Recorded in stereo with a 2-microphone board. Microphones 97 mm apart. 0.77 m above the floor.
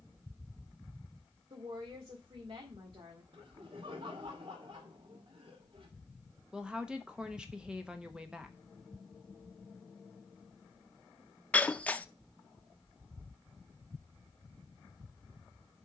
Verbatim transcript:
The warriors of free men, my darling. Well, how did Cornish behave on your way back?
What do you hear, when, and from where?
1.5 s a woman speaking: 60° right (ahead or behind), 1.8 m
3.3 s laughter: 65° right (ahead or behind), 2 m
6.5 s a woman speaking: 10° right (ahead or behind), 1.0 m
11.5 s breaking glass: 15° left (ahead or behind), 0.5 m